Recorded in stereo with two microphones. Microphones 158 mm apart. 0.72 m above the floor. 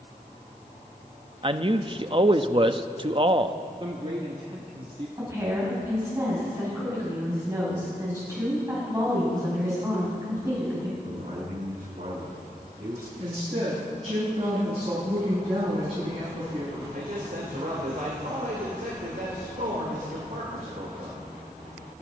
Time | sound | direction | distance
1.4 | a man speaking | 35° right (ahead or behind) | 0.6 m
3.8 | a man speaking | 35° right (ahead or behind) | 1.2 m
5.2 | a woman speaking | 20° right (ahead or behind) | 5.5 m
11.0 | a man speaking | 60° right (ahead or behind) | 6 m
13.2 | a woman speaking | 40° right (ahead or behind) | 6.5 m
16.9 | a man speaking | 60° right (ahead or behind) | 2.5 m